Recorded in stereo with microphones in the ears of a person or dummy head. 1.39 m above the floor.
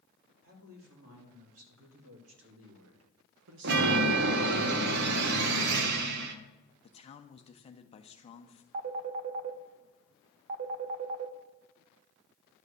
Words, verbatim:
Happily for my nerves, a good lurch to leeward. Put the town was defended by strong... F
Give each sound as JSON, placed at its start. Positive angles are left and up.
{"t": 0.4, "sound": "a woman speaking", "side_deg": -80, "distance_m": 3.0}
{"t": 3.6, "sound": "a chime", "side_deg": -60, "distance_m": 1.1}
{"t": 6.8, "sound": "a man speaking", "side_deg": 35, "distance_m": 0.9}
{"t": 8.7, "sound": "a phone ringing", "side_deg": -40, "distance_m": 0.6}